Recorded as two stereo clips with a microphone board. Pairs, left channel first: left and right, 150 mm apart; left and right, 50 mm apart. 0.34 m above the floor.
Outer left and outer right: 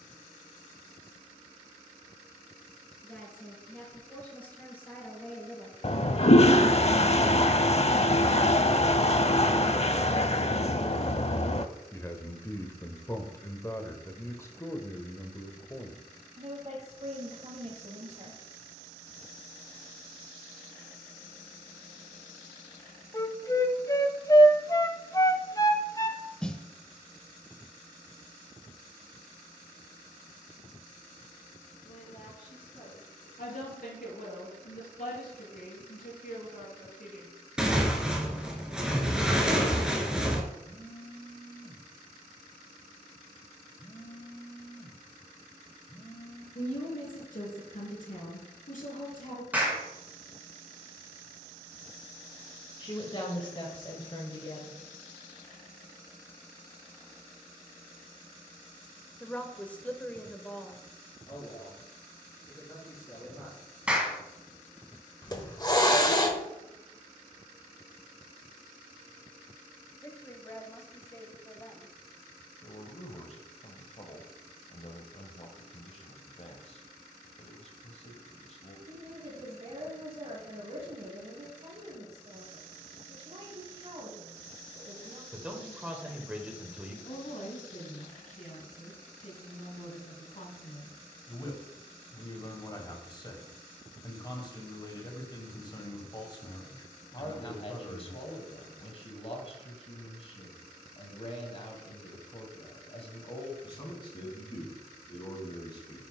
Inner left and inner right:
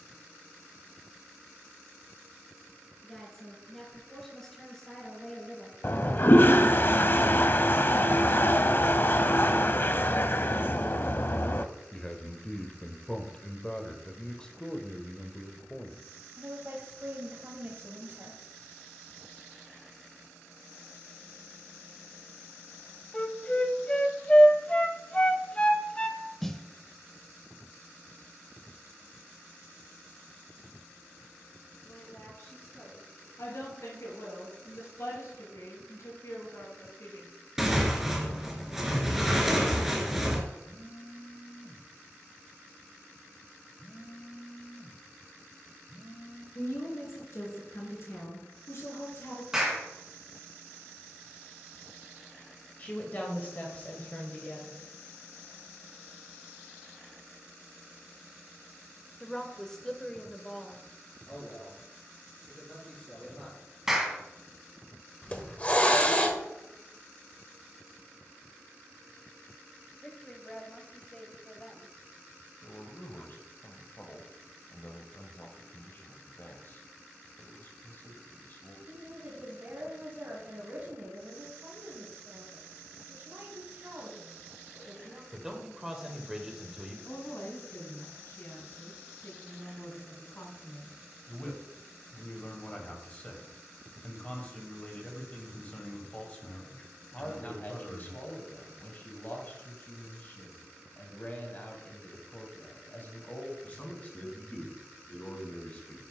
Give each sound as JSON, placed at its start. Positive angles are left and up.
{"t": 3.0, "sound": "a woman speaking", "side_deg": 10, "distance_m": 4.5}
{"t": 5.8, "sound": "a toilet flushing", "side_deg": 45, "distance_m": 0.5}
{"t": 11.9, "sound": "a man speaking", "side_deg": 20, "distance_m": 1.1}
{"t": 16.4, "sound": "a woman speaking", "side_deg": -50, "distance_m": 1.5}
{"t": 23.1, "sound": "a flute", "side_deg": 25, "distance_m": 0.8}
{"t": 26.4, "sound": "a snare drum", "side_deg": 5, "distance_m": 0.7}
{"t": 31.8, "sound": "a woman speaking", "side_deg": 55, "distance_m": 4.5}
{"t": 33.4, "sound": "a woman speaking", "side_deg": 70, "distance_m": 5.5}
{"t": 37.6, "sound": "tearing paper", "side_deg": -5, "distance_m": 2.0}
{"t": 40.6, "sound": "a phone buzzing", "side_deg": 20, "distance_m": 1.5}
{"t": 46.5, "sound": "a woman speaking", "side_deg": 60, "distance_m": 4.0}
{"t": 49.5, "sound": "a clap", "side_deg": -10, "distance_m": 3.5}
{"t": 52.8, "sound": "a woman speaking", "side_deg": 35, "distance_m": 1.7}
{"t": 59.2, "sound": "a woman speaking", "side_deg": 10, "distance_m": 0.8}
{"t": 61.3, "sound": "a man speaking", "side_deg": 20, "distance_m": 5.5}
{"t": 63.9, "sound": "a clap", "side_deg": -10, "distance_m": 1.9}
{"t": 65.2, "sound": "a hiss", "side_deg": 30, "distance_m": 1.3}
{"t": 70.0, "sound": "a woman speaking", "side_deg": 20, "distance_m": 1.7}
{"t": 72.6, "sound": "a man speaking", "side_deg": 45, "distance_m": 1.3}
{"t": 78.9, "sound": "a woman speaking", "side_deg": -45, "distance_m": 2.5}
{"t": 85.3, "sound": "a man speaking", "side_deg": -10, "distance_m": 1.5}
{"t": 87.0, "sound": "a woman speaking", "side_deg": 55, "distance_m": 2.5}
{"t": 91.3, "sound": "a man speaking", "side_deg": 30, "distance_m": 1.9}
{"t": 97.1, "sound": "a man speaking", "side_deg": 40, "distance_m": 2.0}
{"t": 103.6, "sound": "a man speaking", "side_deg": 35, "distance_m": 3.5}